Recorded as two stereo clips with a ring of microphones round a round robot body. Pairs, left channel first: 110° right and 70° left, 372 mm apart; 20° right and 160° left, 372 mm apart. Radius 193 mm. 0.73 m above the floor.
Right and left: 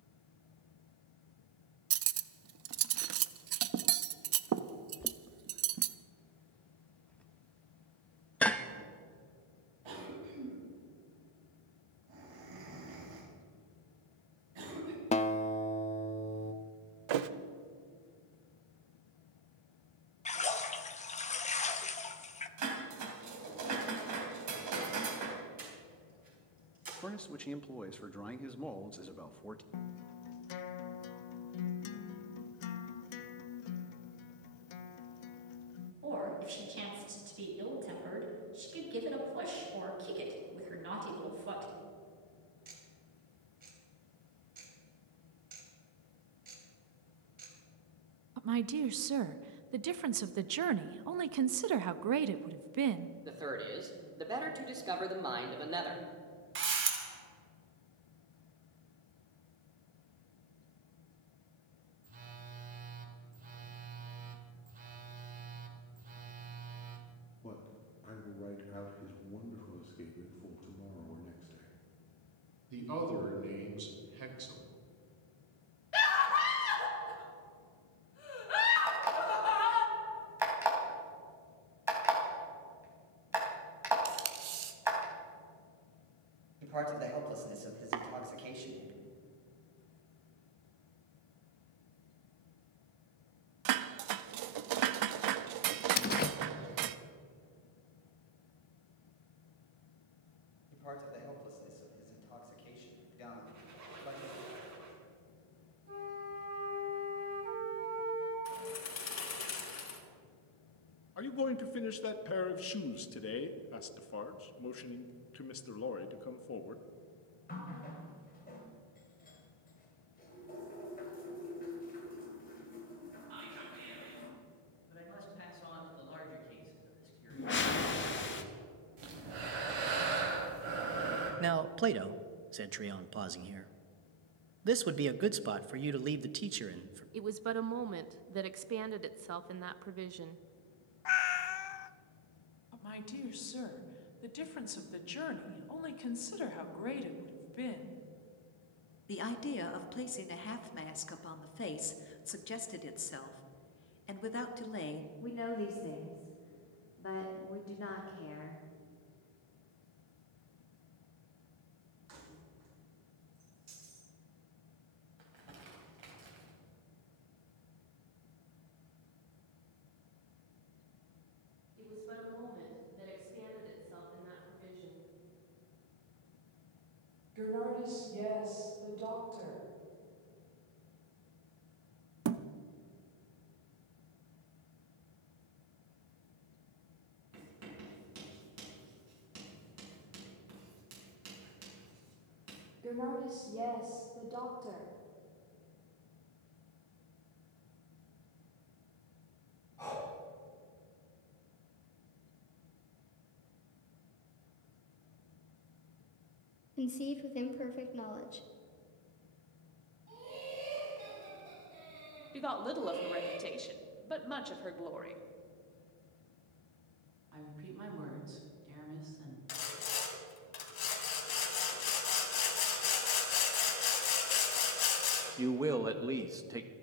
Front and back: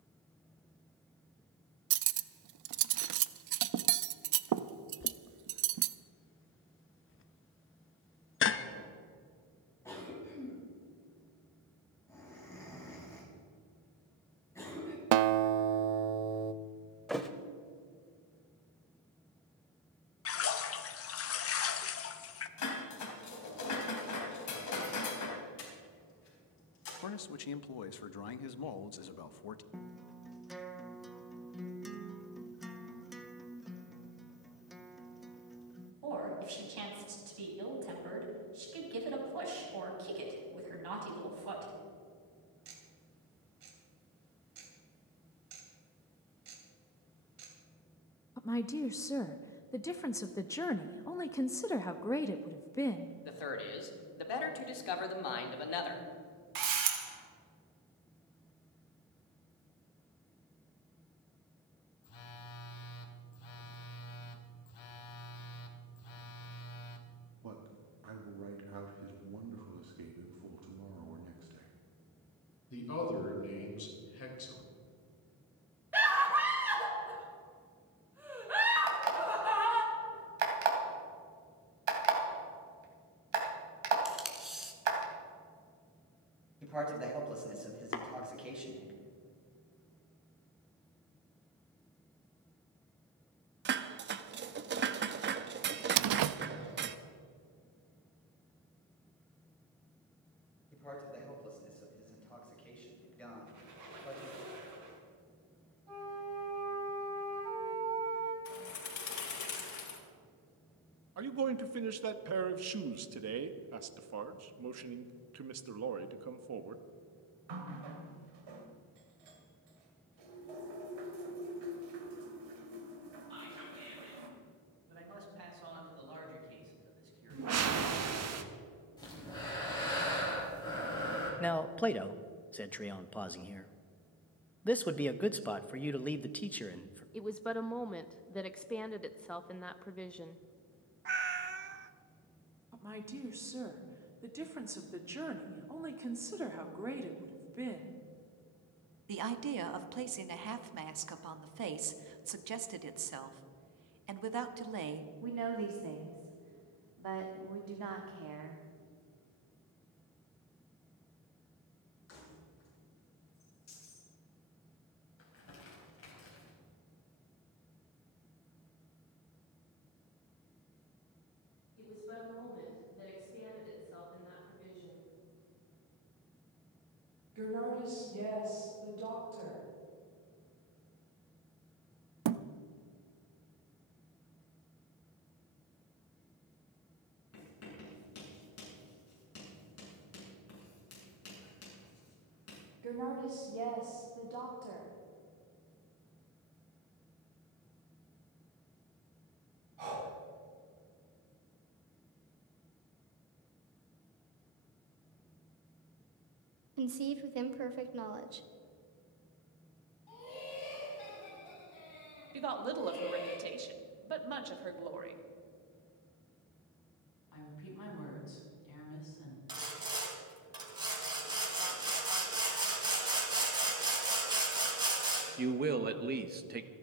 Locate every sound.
1.9 s cutlery clinking: 120° left, 0.5 m
5.0 s knocking: 30° right, 0.8 m
9.8 s a cough: 60° left, 6 m
15.1 s a guitar: 175° left, 0.6 m
17.1 s a thud: 65° left, 0.7 m
20.2 s a splash: 50° right, 0.8 m
22.6 s dishes clattering: 25° left, 3 m
25.6 s breathing: straight ahead, 5.5 m
27.0 s a man speaking: 25° right, 0.8 m
29.7 s a guitar: 115° right, 0.8 m
36.0 s a woman speaking: 130° left, 5.5 m
42.6 s ticking: 135° left, 3 m
48.4 s a woman speaking: 60° left, 0.6 m
53.2 s a man speaking: 10° right, 2 m
56.5 s a camera shutter: 125° left, 3 m
62.0 s a phone buzzing: straight ahead, 1.6 m
67.4 s a man speaking: 175° left, 1.5 m
72.7 s a man speaking: 30° left, 4 m
75.9 s a scream: 115° right, 2.5 m
78.9 s an alarm clock: 150° left, 3 m
84.0 s tape being pulled: 70° left, 1.5 m
86.6 s a man speaking: 70° left, 4.5 m
87.9 s tapping: 35° left, 1.3 m
93.7 s dishes clattering: 95° left, 0.7 m
96.0 s a door slam: 175° right, 0.6 m
100.7 s a man speaking: 110° right, 3.5 m
103.5 s a squeak: 115° left, 5 m
105.9 s a flute: 130° left, 5.5 m
108.5 s a bird: 65° right, 3 m
111.2 s a man speaking: 160° right, 1.0 m
117.5 s a running tap: straight behind, 2 m
123.3 s whispering: 80° left, 4 m
124.9 s a man speaking: 170° right, 6 m
127.3 s a whoosh: 165° right, 1.3 m
129.0 s breathing: 55° left, 4.5 m
131.4 s a man speaking: 60° left, 0.6 m
137.1 s a woman speaking: 65° left, 0.5 m
141.1 s a cat meowing: 140° right, 0.5 m
142.7 s a woman speaking: 120° right, 1.6 m
149.1 s a woman speaking: 170° right, 1.2 m
155.2 s a woman speaking: 170° right, 1.4 m
162.1 s keys jangling: 35° left, 7.5 m
165.2 s crumpling: 35° left, 4 m
171.8 s a woman speaking: 30° left, 5.5 m
177.3 s a woman speaking: 105° left, 4 m
182.2 s a thud: 120° left, 0.6 m
187.3 s writing: 30° left, 7.5 m
192.8 s a woman speaking: 145° left, 2 m
199.8 s breathing: 165° left, 4.5 m
206.8 s a woman speaking: straight behind, 1.2 m
210.1 s laughter: straight ahead, 7 m
212.3 s a woman speaking: 160° left, 1.9 m
217.3 s a woman speaking: 20° left, 6.5 m
219.5 s sawing: 125° right, 2.5 m
225.4 s a man speaking: 135° left, 1.0 m